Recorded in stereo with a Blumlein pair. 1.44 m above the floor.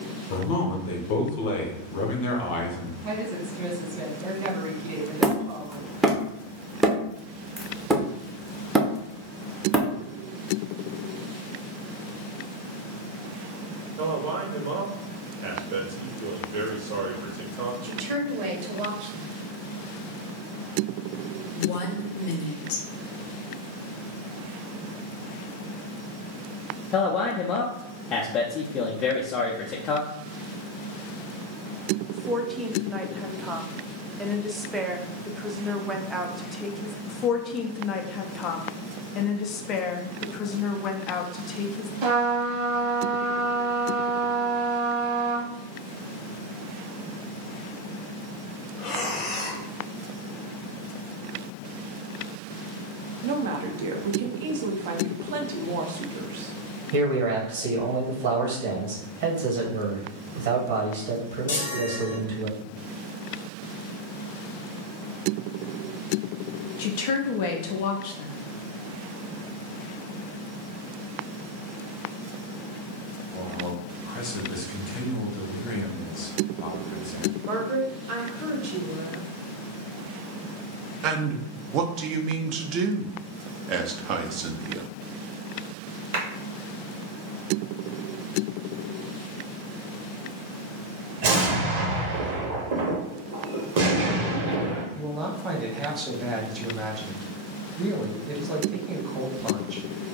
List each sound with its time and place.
0.3 s a man speaking: 50° left, 0.9 m
3.0 s a woman speaking: 50° right, 1.6 m
5.2 s hammering: 5° right, 0.8 m
14.0 s a man speaking: 55° right, 1.3 m
17.8 s a woman speaking: 45° right, 1.2 m
21.6 s a woman speaking: 45° left, 0.9 m
26.9 s a man speaking: 30° left, 0.5 m
32.1 s a woman speaking: 10° right, 0.6 m
37.1 s a woman speaking: 35° left, 0.5 m
42.0 s a trumpet: 40° right, 1.3 m
48.8 s breathing: 30° left, 1.0 m
53.2 s a woman speaking: 55° right, 0.7 m
56.9 s a man speaking: 55° right, 1.4 m
61.5 s a chime: 65° left, 0.8 m
66.8 s a woman speaking: 50° left, 0.5 m
73.3 s a man speaking: 35° left, 1.0 m
77.4 s a woman speaking: 45° right, 1.0 m
81.0 s a man speaking: 40° right, 0.6 m
86.1 s a clap: 50° right, 1.4 m
91.2 s an explosion: 50° right, 1.2 m
94.9 s a man speaking: 25° right, 1.0 m